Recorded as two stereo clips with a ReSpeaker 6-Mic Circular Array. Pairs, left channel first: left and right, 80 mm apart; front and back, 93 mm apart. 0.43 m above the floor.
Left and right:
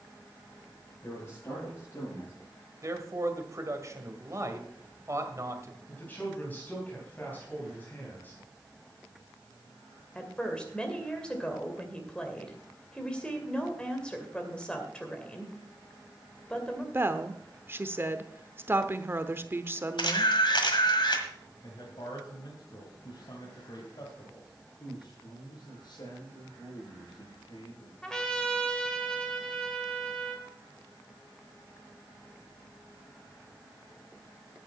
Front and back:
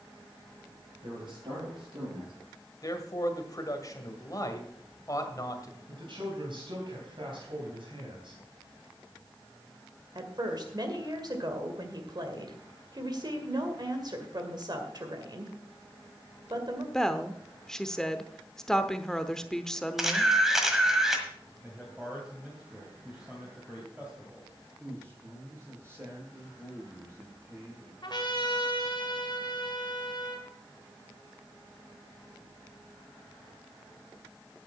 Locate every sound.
1.0 s a man speaking: 145° left, 8 m; by 2.3 s 155° left, 7.5 m
2.8 s a man speaking: 45° right, 1.7 m
5.9 s a man speaking: 160° left, 3.5 m
10.2 s a woman speaking: 165° left, 2 m
16.9 s a woman speaking: 75° right, 0.8 m
20.0 s a camera shutter: 95° left, 1.6 m
21.6 s a man speaking: 100° left, 2.5 m
24.8 s a man speaking: 115° left, 6.5 m
28.0 s a trumpet: 10° left, 2 m